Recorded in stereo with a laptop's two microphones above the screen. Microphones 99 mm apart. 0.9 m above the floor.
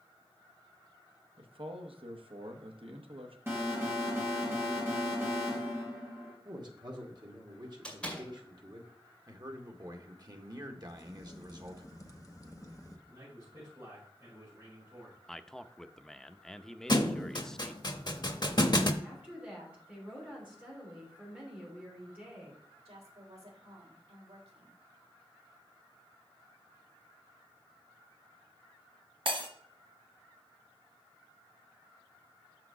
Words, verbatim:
It follows, therefore, that the intellectual... I was puzzled to know which is the solution to it. I heard of a boy who came near dying as the result of it. The night was pitch black and it was raining torrent. I talked with the man, and he made a curious statement. After that, they rode on steadily for many a weary day. Jasper was at home and working.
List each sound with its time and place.
1.4 s a man speaking: 65° right (ahead or behind), 1.1 m
3.5 s an alarm: 25° right (ahead or behind), 2.5 m
6.5 s a man speaking: 45° right (ahead or behind), 1.6 m
7.8 s a door slam: 10° left (ahead or behind), 2 m
9.3 s a man speaking: 45° right (ahead or behind), 1.2 m
10.8 s a crack: 35° left (ahead or behind), 0.8 m
13.1 s a man speaking: 40° right (ahead or behind), 5 m
15.3 s a man speaking: 5° left (ahead or behind), 0.6 m
16.9 s a thud: 45° left (ahead or behind), 0.8 m
19.0 s a woman speaking: 15° right (ahead or behind), 3 m
22.9 s a woman speaking: 80° right, 3 m
29.2 s breaking glass: 55° right (ahead or behind), 1.4 m